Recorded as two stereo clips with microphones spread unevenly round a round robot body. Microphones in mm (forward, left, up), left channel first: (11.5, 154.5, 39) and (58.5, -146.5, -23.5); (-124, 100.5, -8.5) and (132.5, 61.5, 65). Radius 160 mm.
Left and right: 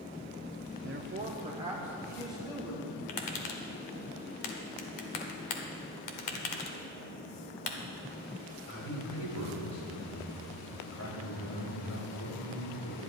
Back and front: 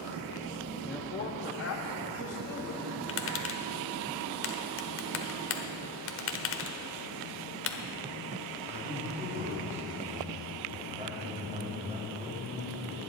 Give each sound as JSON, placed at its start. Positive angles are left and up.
{"t": 0.8, "sound": "a man speaking", "azimuth_deg": -105, "distance_m": 0.7}
{"t": 3.1, "sound": "tapping", "azimuth_deg": 135, "distance_m": 1.2}
{"t": 8.7, "sound": "a man speaking", "azimuth_deg": 60, "distance_m": 3.5}